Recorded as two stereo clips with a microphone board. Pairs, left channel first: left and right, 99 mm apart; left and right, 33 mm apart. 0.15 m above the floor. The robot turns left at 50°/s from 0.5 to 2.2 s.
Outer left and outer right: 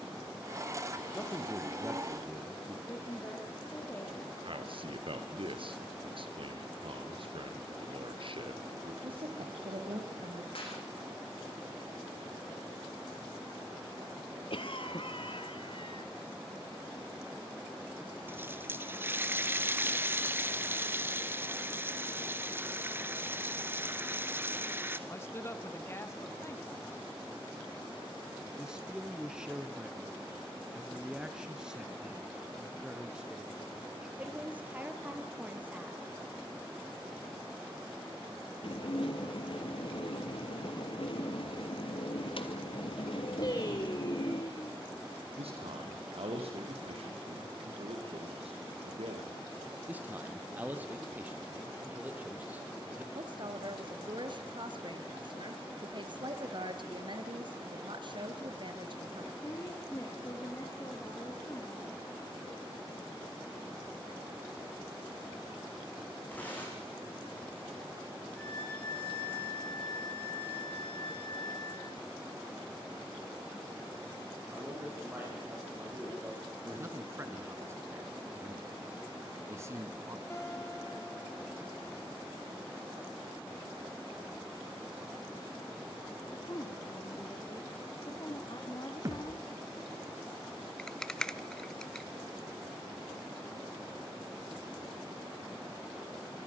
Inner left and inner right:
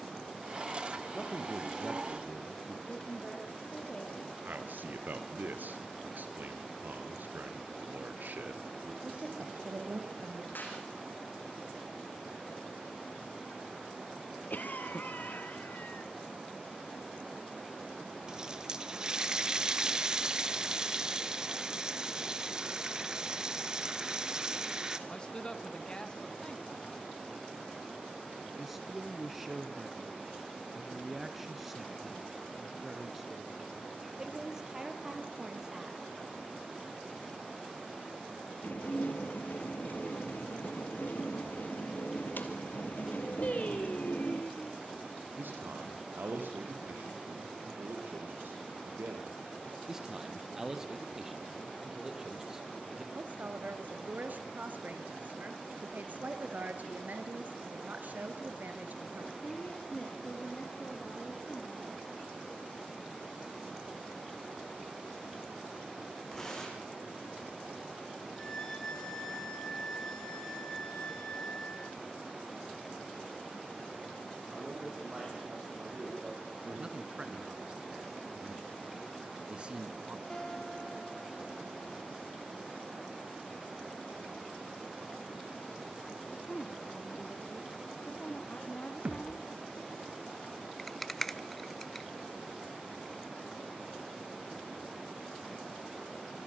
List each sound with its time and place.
1.1 s a man speaking: 25° left, 5 m; by 2.8 s 30° right, 5 m
2.9 s a woman speaking: 25° left (ahead or behind), 6 m
4.4 s a man speaking: 60° right (ahead or behind), 2.5 m
9.0 s a woman speaking: 65° right (ahead or behind), 4.5 m
10.6 s a clap: 65° left (ahead or behind), 8 m
14.5 s a cough: 60° left (ahead or behind), 2.5 m
18.3 s a running tap: 20° right (ahead or behind), 1.4 m
25.1 s a man speaking: 25° left (ahead or behind), 1.6 m
28.6 s a man speaking: 10° right (ahead or behind), 1.2 m
34.2 s a woman speaking: 15° right (ahead or behind), 3.5 m
38.6 s dishes clattering: 60° left (ahead or behind), 2.5 m
43.4 s singing: 40° left (ahead or behind), 3.5 m
45.4 s a man speaking: 80° right, 7.5 m
49.9 s a man speaking: 15° right (ahead or behind), 3.5 m
53.1 s a woman speaking: 50° right (ahead or behind), 2.5 m
59.4 s a woman speaking: 30° left (ahead or behind), 3.5 m
66.3 s tearing paper: 15° left (ahead or behind), 8.5 m
68.3 s a violin: 10° left (ahead or behind), 7.5 m
74.5 s a man speaking: 20° right (ahead or behind), 8.5 m
76.6 s a man speaking: 30° right (ahead or behind), 1.5 m
80.3 s a guitar: 25° left (ahead or behind), 3.5 m
86.3 s a woman speaking: 45° left (ahead or behind), 3 m
89.0 s a thud: 35° right (ahead or behind), 3.5 m
90.8 s a rattle: 5° left (ahead or behind), 0.8 m